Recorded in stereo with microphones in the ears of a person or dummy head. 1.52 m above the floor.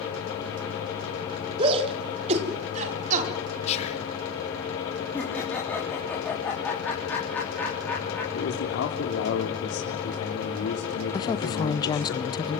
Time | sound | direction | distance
1.6 | a shout | 30° right (ahead or behind) | 4 m
3.7 | whispering | 40° left (ahead or behind) | 3 m
5.1 | laughter | 5° left (ahead or behind) | 4 m
8.3 | a man speaking | 60° left (ahead or behind) | 3 m
11.1 | a woman speaking | 25° left (ahead or behind) | 1.2 m